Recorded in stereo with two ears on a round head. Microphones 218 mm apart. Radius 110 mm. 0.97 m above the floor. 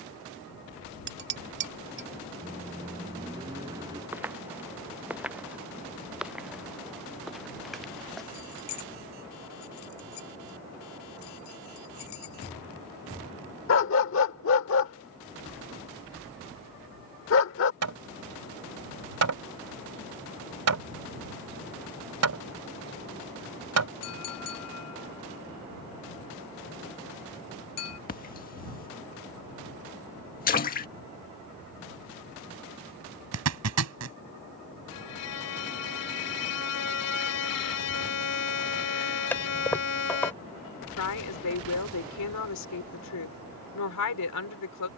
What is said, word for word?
Try as they will, they cannot escape the truth, nor hide it under the cloak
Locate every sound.
1.1 s dishes clattering: 50° right (ahead or behind)
2.4 s a microwave: 15° right (ahead or behind)
4.1 s footsteps: 10° right (ahead or behind); by 8.2 s centre (ahead or behind)
8.3 s keys jangling: 70° left (ahead or behind)
13.7 s a dog barking: 55° left (ahead or behind)
17.8 s hammering: 65° right (ahead or behind)
24.0 s a clink: 75° left (ahead or behind)
28.1 s a splash: 35° left (ahead or behind)
33.3 s a zipper: 70° right (ahead or behind)
34.9 s a violin: 65° left (ahead or behind)
39.3 s a toilet flushing: 10° left (ahead or behind)
41.0 s a woman speaking: 80° left